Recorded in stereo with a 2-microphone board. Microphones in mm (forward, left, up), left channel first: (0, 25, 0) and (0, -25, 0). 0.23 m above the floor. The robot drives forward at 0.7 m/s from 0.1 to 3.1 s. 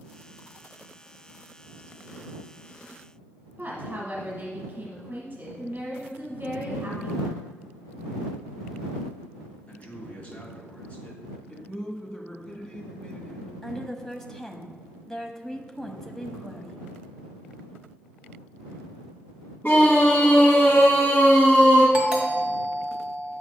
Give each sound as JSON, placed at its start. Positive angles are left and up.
{"t": 3.6, "sound": "a woman speaking", "side_deg": -40, "distance_m": 1.5}
{"t": 9.7, "sound": "a man speaking", "side_deg": 25, "distance_m": 3.0}
{"t": 11.5, "sound": "a man speaking", "side_deg": 15, "distance_m": 2.0}
{"t": 13.6, "sound": "a woman speaking", "side_deg": 10, "distance_m": 1.1}
{"t": 19.6, "sound": "a scream", "side_deg": 45, "distance_m": 2.5}
{"t": 21.9, "sound": "a doorbell", "side_deg": -25, "distance_m": 2.0}